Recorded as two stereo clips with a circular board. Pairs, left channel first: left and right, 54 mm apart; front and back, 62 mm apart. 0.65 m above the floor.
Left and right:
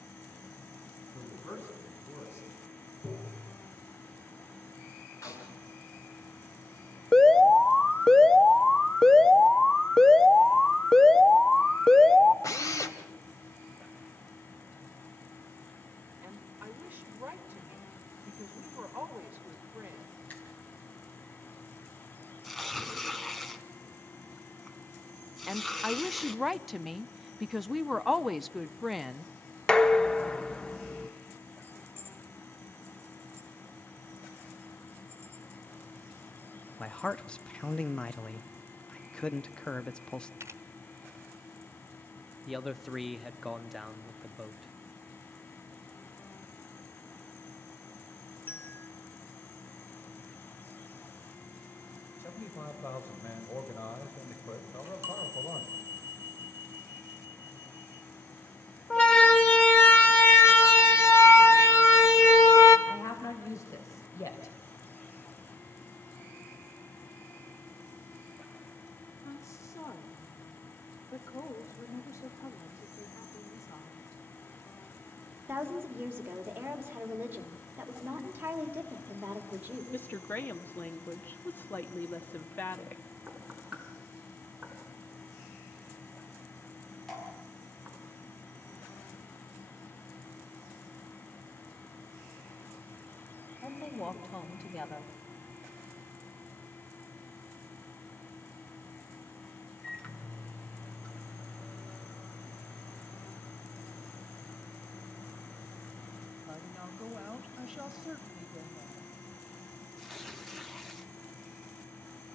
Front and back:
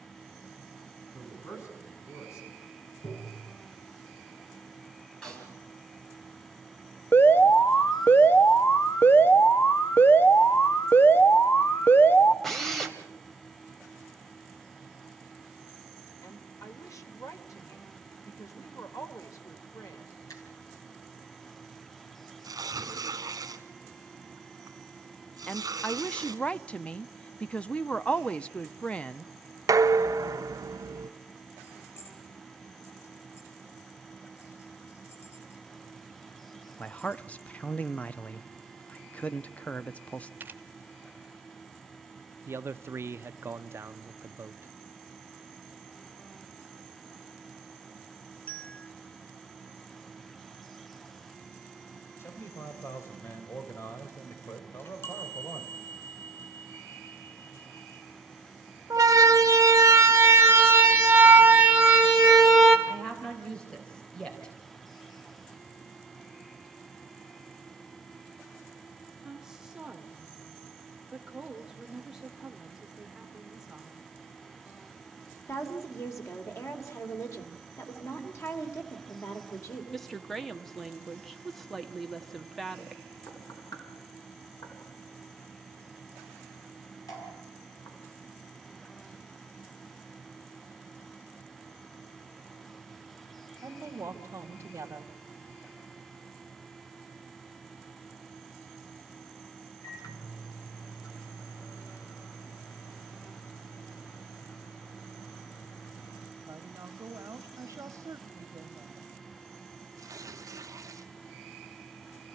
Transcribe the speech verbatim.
For the first chorus. And I wish you'd write to me, because we were always good friends. And I wish you'd write to me, because we were always good friends. My heart was pounding mightily. I couldn't curb its pulse. The other three had gone down with the boat. seventy-five thousand men organized and equipped are a powerful army. I have not used this yet. I'm sorry. The coals were never so prevalent as they have been this autumn. Thousands of years ago, the Arabs had a religion that was not entirely different from that of the Jews. Mister Graham's language was slightly less emphatic. And they walked home together. I'll go out, I shall certainly go home.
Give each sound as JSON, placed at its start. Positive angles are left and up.
{"t": 1.1, "sound": "a man speaking", "azimuth_deg": 40, "distance_m": 7.5}
{"t": 3.0, "sound": "tapping", "azimuth_deg": 5, "distance_m": 6.5}
{"t": 5.2, "sound": "a snare drum", "azimuth_deg": 75, "distance_m": 7.0}
{"t": 7.1, "sound": "an alarm", "azimuth_deg": 15, "distance_m": 0.7}
{"t": 12.4, "sound": "a drill", "azimuth_deg": 85, "distance_m": 2.0}
{"t": 16.2, "sound": "a woman speaking", "azimuth_deg": -35, "distance_m": 2.0}
{"t": 20.3, "sound": "a finger snap", "azimuth_deg": 30, "distance_m": 3.5}
{"t": 22.4, "sound": "tearing paper", "azimuth_deg": 175, "distance_m": 1.9}
{"t": 25.5, "sound": "a woman speaking", "azimuth_deg": 0, "distance_m": 0.5}
{"t": 29.7, "sound": "dishes clattering", "azimuth_deg": 165, "distance_m": 0.7}
{"t": 31.6, "sound": "keys jangling", "azimuth_deg": -40, "distance_m": 5.0}
{"t": 36.8, "sound": "a man speaking", "azimuth_deg": 40, "distance_m": 0.6}
{"t": 40.4, "sound": "a camera shutter", "azimuth_deg": -120, "distance_m": 0.9}
{"t": 42.5, "sound": "a man speaking", "azimuth_deg": 180, "distance_m": 0.6}
{"t": 48.5, "sound": "a bell", "azimuth_deg": 60, "distance_m": 1.6}
{"t": 52.2, "sound": "a man speaking", "azimuth_deg": 45, "distance_m": 2.5}
{"t": 54.7, "sound": "a chime", "azimuth_deg": -45, "distance_m": 5.5}
{"t": 58.9, "sound": "a siren", "azimuth_deg": 155, "distance_m": 2.5}
{"t": 62.9, "sound": "a woman speaking", "azimuth_deg": 75, "distance_m": 3.5}
{"t": 69.2, "sound": "a woman speaking", "azimuth_deg": 100, "distance_m": 1.5}
{"t": 75.5, "sound": "a woman speaking", "azimuth_deg": -40, "distance_m": 2.5}
{"t": 79.9, "sound": "a woman speaking", "azimuth_deg": 85, "distance_m": 1.1}
{"t": 83.3, "sound": "knocking", "azimuth_deg": -15, "distance_m": 4.5}
{"t": 87.1, "sound": "dripping", "azimuth_deg": 5, "distance_m": 8.0}
{"t": 93.6, "sound": "a woman speaking", "azimuth_deg": 135, "distance_m": 2.5}
{"t": 99.8, "sound": "a microwave", "azimuth_deg": 20, "distance_m": 3.5}
{"t": 106.4, "sound": "a woman speaking", "azimuth_deg": -170, "distance_m": 1.5}
{"t": 110.0, "sound": "tearing paper", "azimuth_deg": 175, "distance_m": 1.1}